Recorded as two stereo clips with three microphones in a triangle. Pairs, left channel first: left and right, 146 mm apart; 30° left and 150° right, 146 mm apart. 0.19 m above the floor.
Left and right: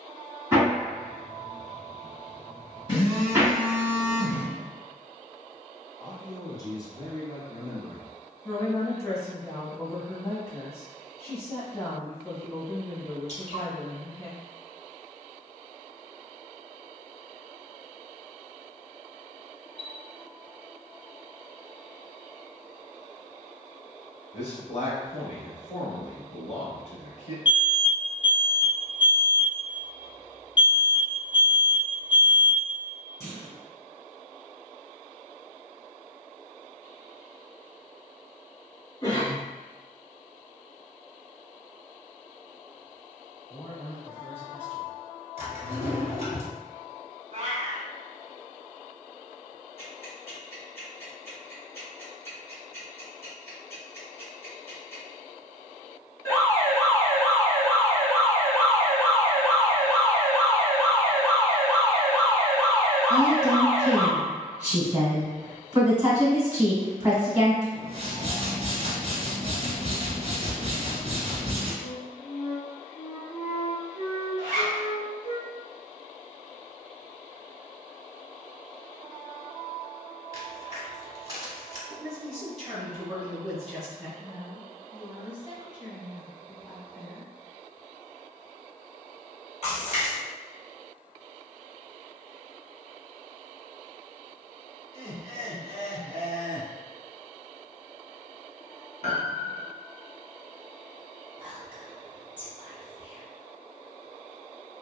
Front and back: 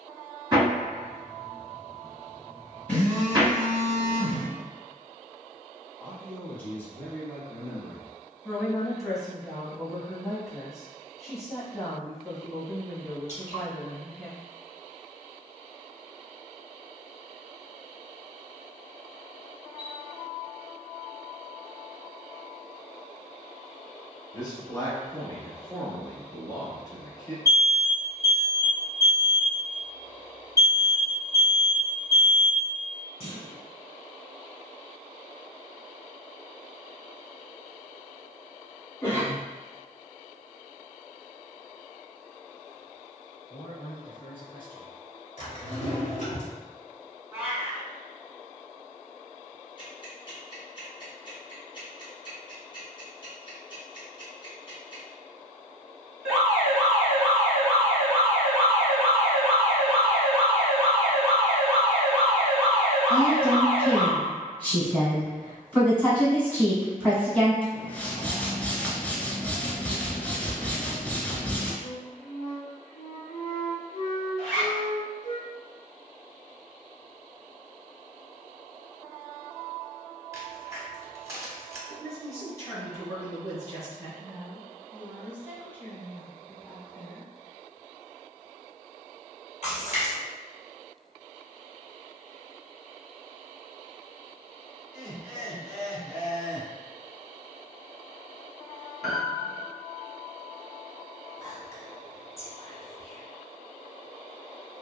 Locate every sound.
0.5 s hammering: 150° right, 1.4 m
2.9 s a phone buzzing: 100° left, 1.9 m
6.0 s a man speaking: 95° left, 1.0 m
8.4 s a woman speaking: 125° left, 1.0 m
13.3 s dripping: 60° left, 1.5 m
19.8 s a chime: 5° left, 1.9 m
24.3 s a man speaking: 85° left, 1.4 m
27.4 s an alarm: 80° left, 1.2 m
33.2 s a clunk: 30° left, 2.0 m
39.0 s a cough: 90° left, 1.6 m
43.5 s a man speaking: 70° left, 1.9 m
45.4 s a drawer: 50° left, 1.8 m
47.3 s a cat meowing: 75° right, 1.0 m
49.8 s ticking: 35° left, 1.5 m
56.2 s an alarm: 120° left, 1.5 m
63.1 s a woman speaking: 40° right, 1.5 m
67.7 s a whoosh: 50° right, 0.6 m
71.8 s a flute: 55° left, 1.2 m
74.4 s a zipper: 115° left, 1.6 m
80.3 s a crack: 105° right, 1.0 m
81.9 s a man speaking: straight ahead, 1.7 m
84.2 s a woman speaking: 25° right, 1.2 m
89.6 s a splash: 55° left, 1.6 m
94.9 s laughter: 95° right, 1.0 m
99.0 s a piano: 120° left, 1.0 m
101.4 s whispering: 20° right, 1.2 m